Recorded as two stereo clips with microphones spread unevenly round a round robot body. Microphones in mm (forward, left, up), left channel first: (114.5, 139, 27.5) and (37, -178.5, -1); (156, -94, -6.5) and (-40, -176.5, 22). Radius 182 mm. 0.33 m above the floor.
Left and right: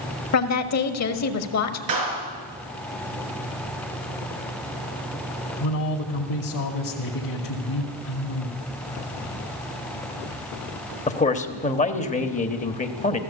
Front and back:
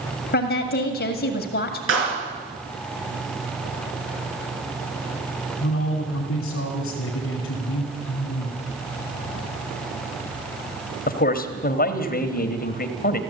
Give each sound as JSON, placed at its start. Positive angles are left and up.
{"t": 0.3, "sound": "a woman speaking", "azimuth_deg": 45, "distance_m": 1.6}
{"t": 1.9, "sound": "a clap", "azimuth_deg": -140, "distance_m": 5.0}
{"t": 5.6, "sound": "a man speaking", "azimuth_deg": 55, "distance_m": 2.0}
{"t": 11.1, "sound": "a man speaking", "azimuth_deg": 10, "distance_m": 1.4}